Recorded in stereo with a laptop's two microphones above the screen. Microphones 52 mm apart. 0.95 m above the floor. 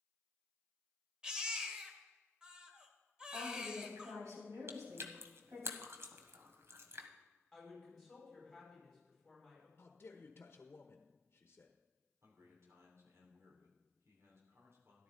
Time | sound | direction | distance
1.2 | a baby crying | 20° right (ahead or behind) | 1.9 m
3.3 | a woman speaking | 85° right | 7.5 m
4.7 | chewing | 60° right (ahead or behind) | 1.3 m
7.5 | a woman speaking | 5° left (ahead or behind) | 6 m
9.8 | a man speaking | 40° left (ahead or behind) | 1.1 m
12.2 | a man speaking | 55° right (ahead or behind) | 3 m